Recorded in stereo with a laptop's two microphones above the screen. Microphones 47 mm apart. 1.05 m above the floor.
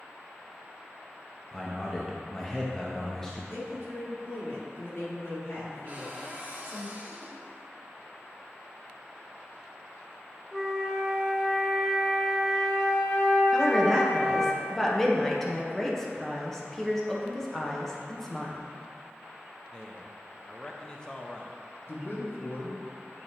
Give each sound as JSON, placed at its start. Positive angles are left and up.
{"t": 1.5, "sound": "a man speaking", "side_deg": 10, "distance_m": 0.7}
{"t": 3.5, "sound": "a woman speaking", "side_deg": 65, "distance_m": 2.0}
{"t": 5.9, "sound": "a cupboard door", "side_deg": -30, "distance_m": 1.1}
{"t": 10.5, "sound": "a flute", "side_deg": 10, "distance_m": 0.8}
{"t": 13.5, "sound": "a woman speaking", "side_deg": 10, "distance_m": 1.1}
{"t": 19.7, "sound": "a man speaking", "side_deg": 20, "distance_m": 0.7}
{"t": 21.9, "sound": "a man speaking", "side_deg": 50, "distance_m": 1.2}